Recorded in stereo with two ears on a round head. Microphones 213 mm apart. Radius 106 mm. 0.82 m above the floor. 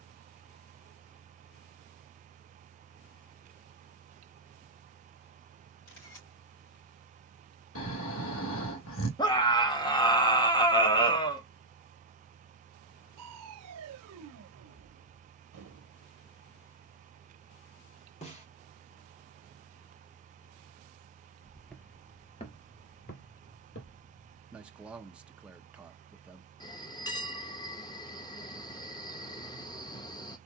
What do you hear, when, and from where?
5.9 s a camera shutter: 65° left (ahead or behind), 3.5 m
7.8 s snoring: 60° left (ahead or behind), 1.3 m
9.2 s a scream: 20° left (ahead or behind), 0.8 m
13.2 s crushing: 70° right (ahead or behind), 1.2 m
18.2 s a snare drum: 30° left (ahead or behind), 1.7 m
21.5 s footsteps: 5° right (ahead or behind), 0.8 m; by 24.4 s 55° left (ahead or behind), 1.6 m
24.5 s a man speaking: 5° right (ahead or behind), 0.7 m
26.6 s a bell: 20° left (ahead or behind), 0.5 m